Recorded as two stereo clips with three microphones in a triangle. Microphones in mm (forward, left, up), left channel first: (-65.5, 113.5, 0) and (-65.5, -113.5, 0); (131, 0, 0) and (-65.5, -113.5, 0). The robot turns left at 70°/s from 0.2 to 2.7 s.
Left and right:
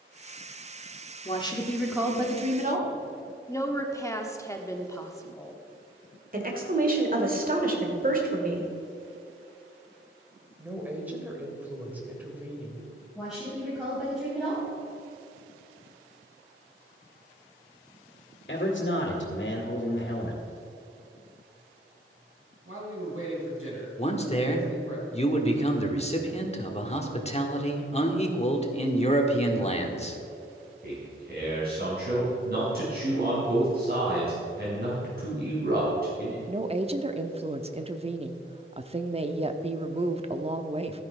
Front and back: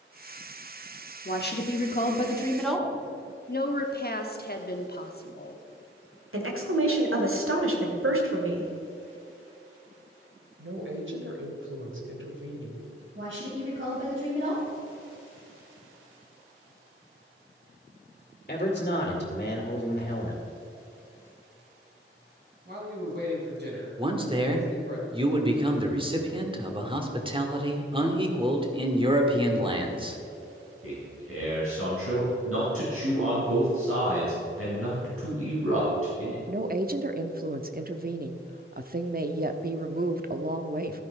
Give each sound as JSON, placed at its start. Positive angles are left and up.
{"t": 1.2, "sound": "a woman speaking", "azimuth_deg": 40, "distance_m": 1.6}
{"t": 3.5, "sound": "a woman speaking", "azimuth_deg": 20, "distance_m": 1.1}
{"t": 6.3, "sound": "a woman speaking", "azimuth_deg": -140, "distance_m": 1.9}
{"t": 10.6, "sound": "a woman speaking", "azimuth_deg": -175, "distance_m": 2.5}
{"t": 13.2, "sound": "a woman speaking", "azimuth_deg": 180, "distance_m": 3.5}
{"t": 18.5, "sound": "a man speaking", "azimuth_deg": 75, "distance_m": 1.9}
{"t": 22.6, "sound": "a man speaking", "azimuth_deg": -105, "distance_m": 4.5}
{"t": 24.0, "sound": "a man speaking", "azimuth_deg": 145, "distance_m": 1.4}
{"t": 30.8, "sound": "a man speaking", "azimuth_deg": -135, "distance_m": 4.5}
{"t": 36.5, "sound": "a woman speaking", "azimuth_deg": -140, "distance_m": 0.7}